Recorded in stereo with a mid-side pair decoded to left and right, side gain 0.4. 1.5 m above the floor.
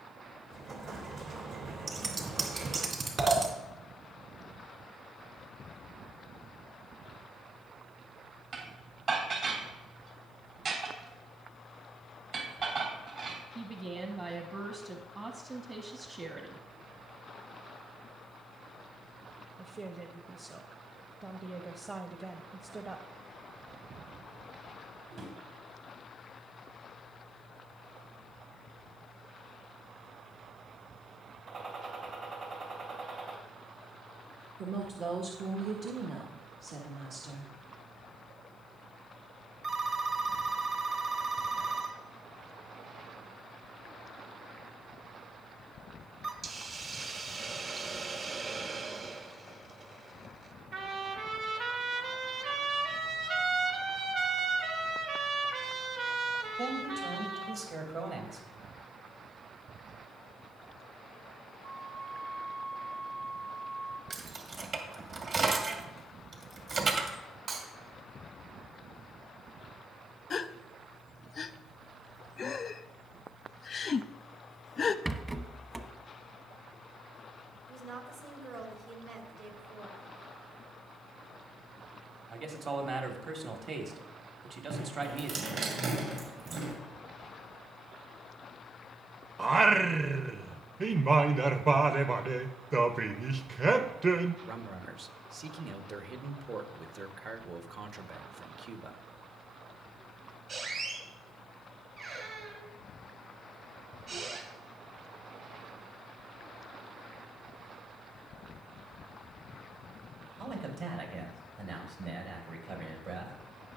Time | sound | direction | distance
0.5 | an explosion | 65° right | 2.5 m
1.9 | scissors | 45° right | 2.5 m
8.5 | dishes clattering | 55° right | 3 m
13.6 | a woman speaking | 35° right | 1.3 m
19.6 | a woman speaking | 30° right | 1.0 m
25.1 | a drawer | 55° right | 3.5 m
31.5 | a gunshot | 55° right | 3.5 m
34.6 | a woman speaking | 65° right | 1.5 m
39.6 | a phone ringing | 45° right | 1.2 m
46.4 | a hiss | 45° right | 0.9 m
50.7 | a trumpet | 60° right | 1.8 m
56.6 | a man speaking | 55° right | 3 m
61.6 | a flute | 60° right | 3 m
64.1 | keys jangling | 50° right | 2 m
67.5 | breaking glass | 55° right | 4 m
70.3 | a gasp | 50° left | 0.5 m
75.0 | a rattle | 20° right | 0.9 m
77.7 | a woman speaking | 65° right | 4 m
82.3 | a man speaking | 45° right | 1.7 m
84.7 | dripping | 65° right | 5 m
89.4 | singing | 40° right | 0.9 m
94.4 | a man speaking | 55° right | 1.2 m
100.5 | a squeak | 55° right | 4 m
110.4 | a man speaking | 65° right | 4.5 m